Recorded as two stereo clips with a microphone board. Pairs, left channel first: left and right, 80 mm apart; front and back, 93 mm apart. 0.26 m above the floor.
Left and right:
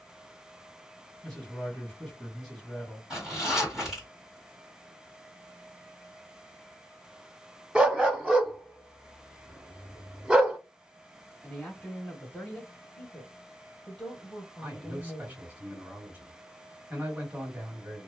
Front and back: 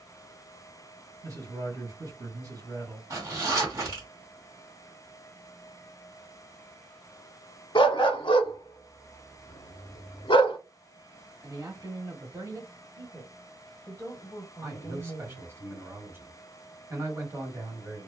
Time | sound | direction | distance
1.2 | a man speaking | 170° left | 2.0 m
3.1 | a zipper | 170° right | 1.8 m
7.8 | a dog barking | 10° right | 0.7 m
11.4 | a man speaking | 160° left | 1.3 m
13.0 | a woman speaking | 10° left | 1.1 m
14.6 | a man speaking | 140° right | 1.1 m